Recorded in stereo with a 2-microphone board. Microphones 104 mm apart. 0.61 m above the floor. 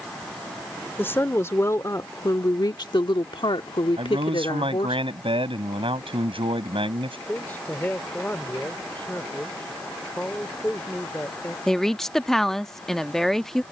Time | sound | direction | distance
1.0 | a woman speaking | 20° left (ahead or behind) | ?
4.0 | a man speaking | 60° right (ahead or behind) | ?
7.3 | a man speaking | 20° left (ahead or behind) | ?
11.7 | a woman speaking | 5° left (ahead or behind) | ?